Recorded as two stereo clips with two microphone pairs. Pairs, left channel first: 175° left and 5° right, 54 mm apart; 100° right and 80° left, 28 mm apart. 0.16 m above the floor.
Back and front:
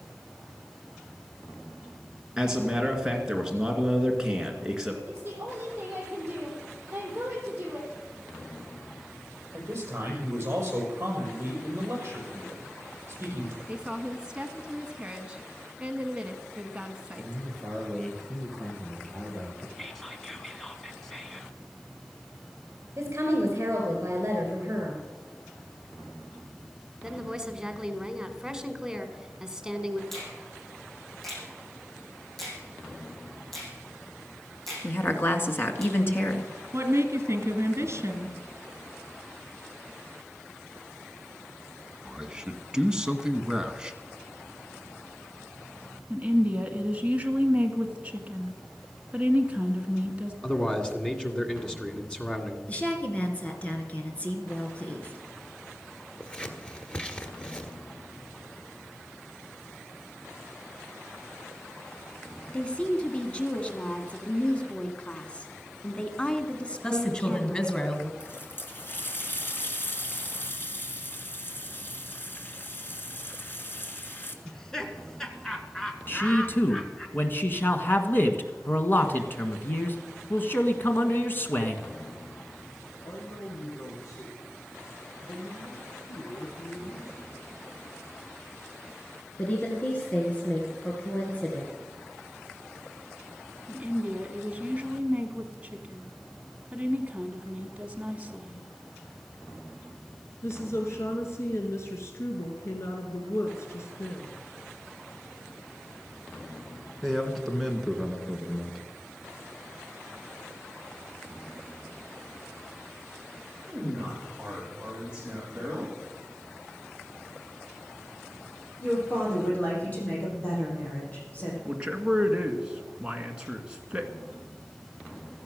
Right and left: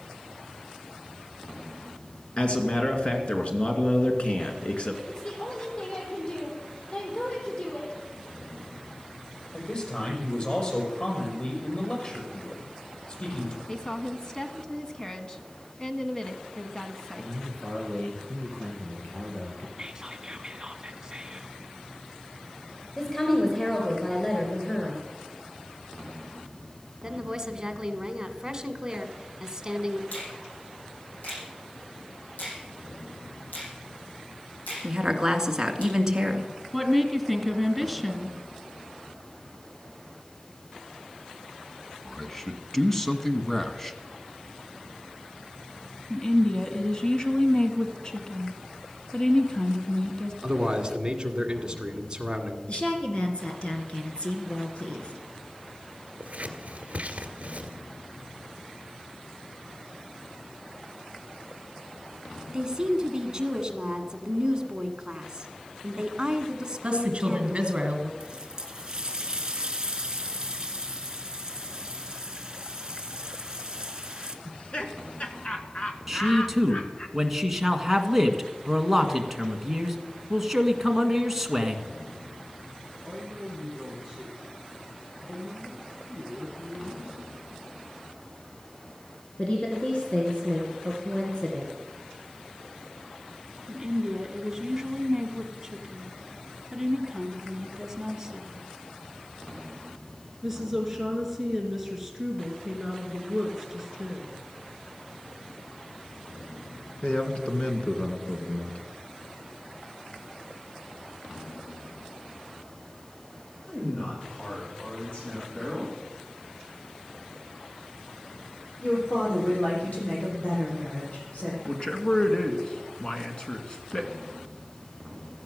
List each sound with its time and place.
2.4 s a man speaking: 80° right, 2 m
5.1 s a woman speaking: 60° right, 7 m
9.5 s a man speaking: 55° right, 6.5 m
13.7 s a woman speaking: 65° right, 1.3 m
17.2 s a man speaking: 105° right, 3 m
19.8 s whispering: 105° left, 1.1 m
23.0 s a woman speaking: 40° right, 3 m
27.0 s a woman speaking: 65° left, 1.5 m
30.1 s a finger snap: 100° right, 6 m
34.8 s a woman speaking: 145° left, 1.9 m
36.7 s a woman speaking: 10° right, 1.8 m
42.0 s a man speaking: 65° right, 1.0 m
46.1 s a woman speaking: 60° right, 1.6 m
50.4 s a man speaking: 120° left, 1.8 m
52.7 s a woman speaking: 130° right, 2.5 m
56.2 s scissors: 110° left, 1.5 m
62.5 s a woman speaking: 125° left, 1.5 m
66.8 s a woman speaking: 110° left, 2.5 m
68.2 s a running tap: 140° left, 1.6 m
74.5 s laughter: 110° right, 2.0 m
76.1 s a man speaking: 165° left, 1.6 m
83.0 s a man speaking: 175° right, 5 m
89.4 s a woman speaking: 130° right, 2.5 m
93.7 s a woman speaking: 30° left, 1.1 m
100.4 s a woman speaking: 165° left, 2.5 m
107.0 s a man speaking: 100° right, 2 m
113.7 s a man speaking: 75° right, 9.5 m
118.8 s a woman speaking: 125° right, 7 m
121.7 s a man speaking: 75° right, 1.9 m